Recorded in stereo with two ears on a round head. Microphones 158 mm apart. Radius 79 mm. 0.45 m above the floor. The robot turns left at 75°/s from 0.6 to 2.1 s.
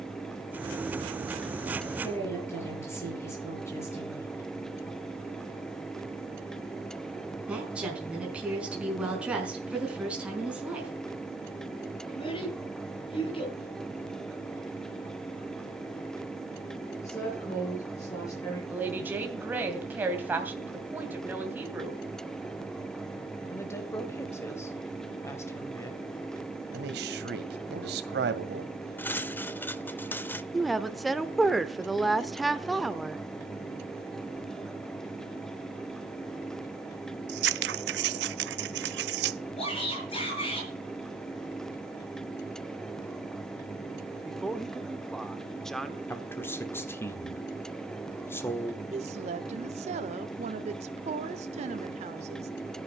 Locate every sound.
2.0 s a woman speaking: 20° left (ahead or behind), 8 m; by 4.3 s 15° left (ahead or behind), 8 m
7.5 s a woman speaking: 5° right (ahead or behind), 4.5 m
12.1 s a child speaking: 30° left (ahead or behind), 6 m
17.0 s a woman speaking: 20° left (ahead or behind), 8 m
18.7 s a woman speaking: 10° right (ahead or behind), 2.5 m
23.5 s a woman speaking: 15° left (ahead or behind), 2.0 m
26.7 s a man speaking: 70° right (ahead or behind), 2 m
29.0 s cutlery clinking: 10° left (ahead or behind), 0.7 m
30.5 s a woman speaking: centre (ahead or behind), 0.8 m
37.3 s scissors: 70° right (ahead or behind), 0.7 m
39.6 s a shout: 35° left (ahead or behind), 6.5 m
44.2 s a man speaking: centre (ahead or behind), 1.1 m
46.1 s a man speaking: 15° left (ahead or behind), 1.3 m
48.9 s a woman speaking: 40° right (ahead or behind), 1.2 m